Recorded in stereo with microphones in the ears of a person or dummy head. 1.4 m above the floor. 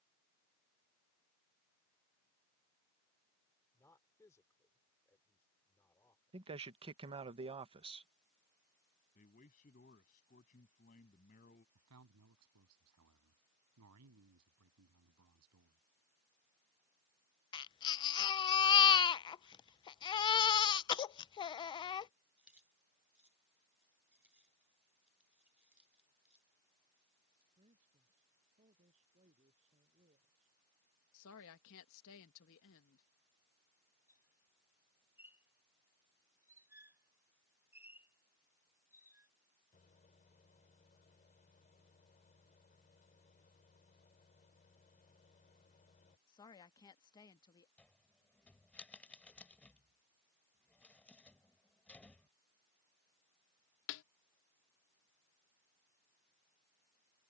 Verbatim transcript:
Not physically, at least not often. I think I should kick him out of the office. A wasted ore of scorching flame the marrow. I found no explosives, however, nor any means of breaking down the bronze door. Sorry, I can't stay until the end. Sorry, I can't stay until the end.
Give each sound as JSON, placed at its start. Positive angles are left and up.
{"t": 3.7, "sound": "a man speaking", "side_deg": 20}
{"t": 6.3, "sound": "a man speaking", "side_deg": -30}
{"t": 9.2, "sound": "a man speaking", "side_deg": 45}
{"t": 11.8, "sound": "a man speaking", "side_deg": -90}
{"t": 17.5, "sound": "a baby crying", "side_deg": 20}
{"t": 22.4, "sound": "keys jangling", "side_deg": -5}
{"t": 27.6, "sound": "a man speaking", "side_deg": -35}
{"t": 31.1, "sound": "a woman speaking", "side_deg": 75}
{"t": 34.1, "sound": "a squeak", "side_deg": -10}
{"t": 39.7, "sound": "a microwave", "side_deg": 45}
{"t": 46.3, "sound": "a woman speaking", "side_deg": 25}
{"t": 47.8, "sound": "a cupboard door", "side_deg": 10}
{"t": 53.9, "sound": "a snare drum", "side_deg": 50}